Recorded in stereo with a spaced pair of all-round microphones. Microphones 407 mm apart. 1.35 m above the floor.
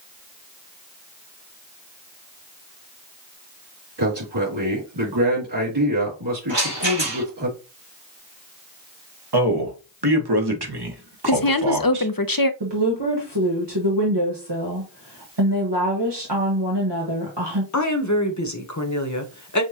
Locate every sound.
4.0 s a man speaking: 80° right, 3 m
6.5 s a rattle: 80° right, 3.5 m
9.3 s a man speaking: 70° right (ahead or behind), 1.1 m
11.3 s a woman speaking: 55° left (ahead or behind), 0.5 m
12.6 s a woman speaking: 80° right, 1.2 m
17.7 s a woman speaking: 45° left (ahead or behind), 0.9 m